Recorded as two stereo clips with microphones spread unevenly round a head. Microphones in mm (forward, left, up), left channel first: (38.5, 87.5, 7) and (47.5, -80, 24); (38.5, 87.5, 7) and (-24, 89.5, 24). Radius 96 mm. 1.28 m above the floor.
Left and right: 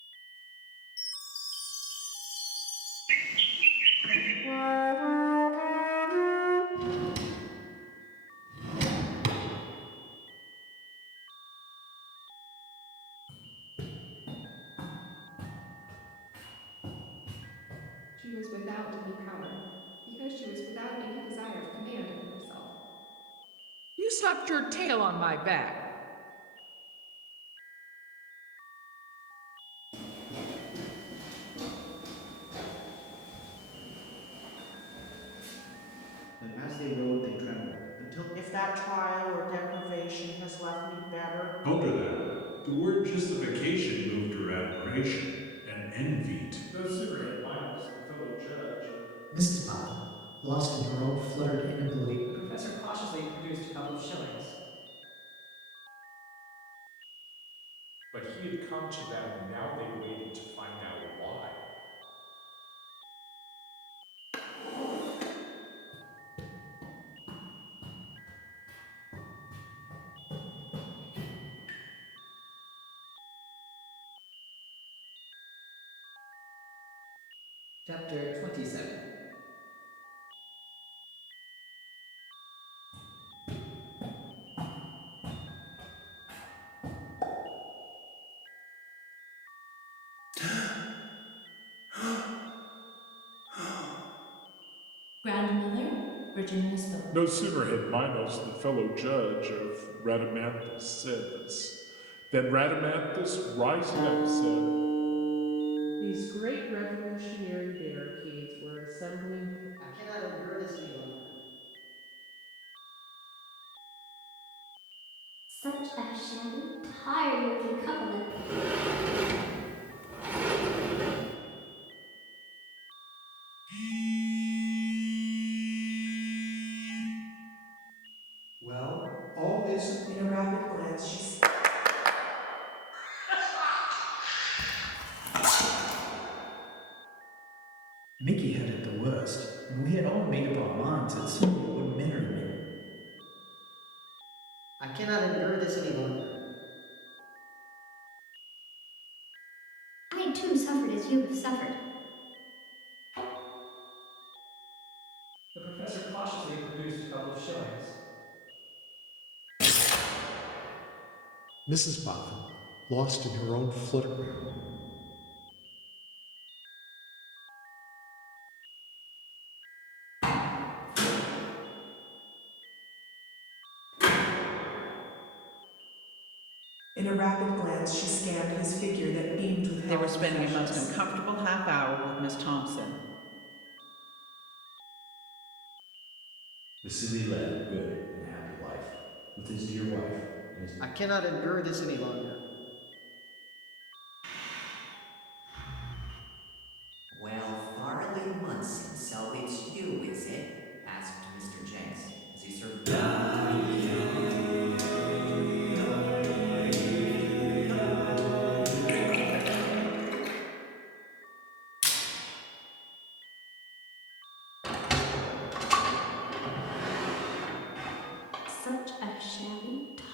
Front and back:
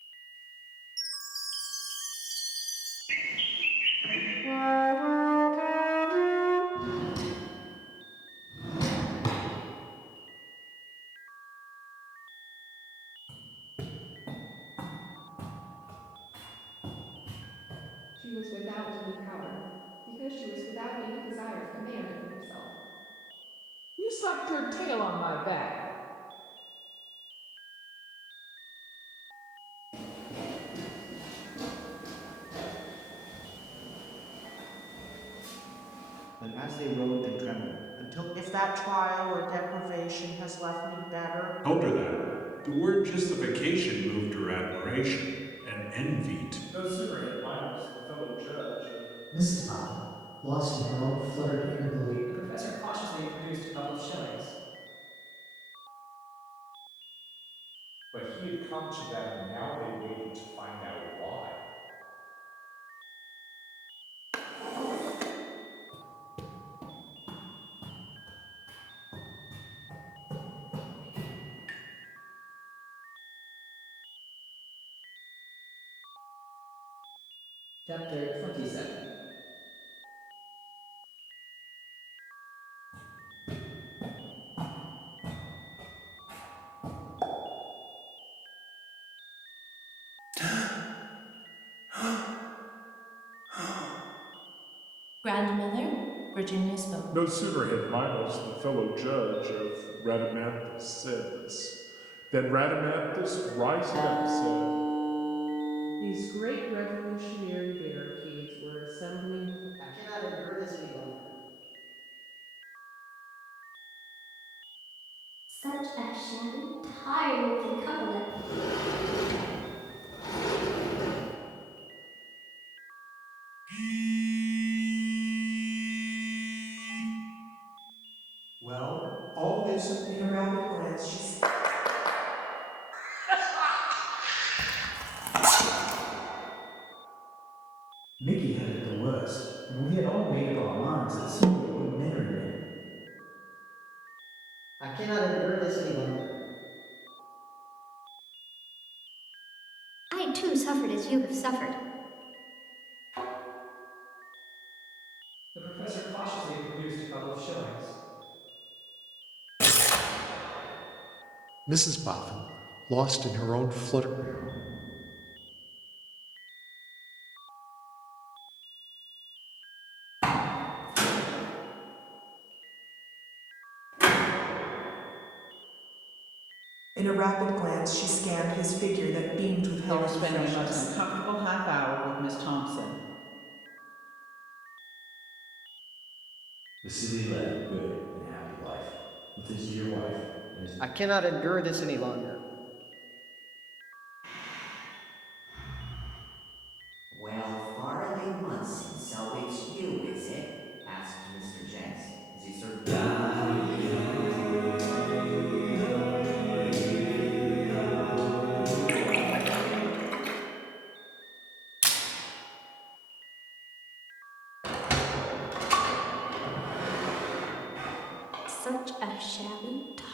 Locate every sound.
1.0 s a chime: 105° left, 1.7 m
3.1 s a bird: 95° right, 0.6 m
4.4 s a flute: 30° left, 0.6 m
6.8 s a drawer: 70° right, 1.5 m
13.3 s footsteps: 110° left, 3 m; by 17.8 s 165° left, 6 m
18.2 s a woman speaking: 125° right, 2 m
24.0 s a woman speaking: 55° right, 0.5 m
29.9 s footsteps: 140° right, 1.8 m; by 36.2 s 165° right, 5 m
36.4 s a man speaking: 135° left, 1.2 m
38.4 s a woman speaking: 140° left, 1.1 m
41.6 s a man speaking: 85° left, 2.5 m
46.7 s a man speaking: 150° left, 3 m
49.3 s a man speaking: 80° right, 2.5 m
52.3 s a man speaking: 170° left, 2 m
58.1 s a man speaking: 115° right, 2 m
64.3 s a drawer: 150° left, 0.8 m
65.9 s footsteps: 95° left, 1.9 m; by 71.6 s 155° left, 5.5 m
71.7 s tapping: 100° left, 2 m
77.9 s a man speaking: 140° right, 1.1 m
82.9 s footsteps: 135° right, 2.5 m; by 87.0 s 170° right, 5 m
87.2 s a pop: 145° left, 1.3 m
90.3 s a gasp: 135° left, 1.4 m
95.2 s a woman speaking: 80° left, 1.7 m
97.1 s a man speaking: 140° right, 0.6 m
104.0 s a guitar: 85° left, 1.3 m
106.0 s a woman speaking: 155° right, 0.5 m
109.8 s a man speaking: 140° left, 3.5 m
115.5 s a woman speaking: 175° left, 2 m
118.3 s a sliding door: 20° right, 0.5 m
123.7 s a phone buzzing: 120° left, 1.5 m
128.6 s a man speaking: 135° left, 3.5 m
130.1 s a woman speaking: 175° left, 2.5 m
131.4 s a clap: 55° right, 0.6 m
132.9 s a cough: 120° left, 0.9 m
134.6 s a zipper: 125° left, 1.3 m
138.2 s a man speaking: 70° right, 1.3 m
141.4 s a snare drum: 155° left, 0.6 m
144.8 s a man speaking: 95° right, 2.0 m
150.1 s a woman speaking: 85° left, 1.3 m
153.1 s a thud: 145° left, 3 m
155.6 s a man speaking: 145° right, 1.5 m
159.6 s tearing paper: 55° left, 0.9 m
161.7 s a man speaking: 85° left, 0.7 m
164.2 s an explosion: 110° right, 1.8 m
170.2 s a door slam: 125° left, 2.5 m
177.0 s a woman speaking: 150° left, 1.8 m
179.9 s a woman speaking: 140° right, 0.7 m
186.8 s a man speaking: 160° right, 1.3 m
190.8 s a man speaking: 115° left, 0.8 m
194.2 s breathing: 105° right, 0.8 m
197.1 s a man speaking: 100° right, 2.0 m
202.9 s singing: 100° right, 1.1 m
208.9 s a splash: 70° left, 1.6 m
211.8 s a camera shutter: 115° left, 3 m
214.6 s a sliding door: 170° right, 1.0 m
218.5 s a woman speaking: 90° left, 1.5 m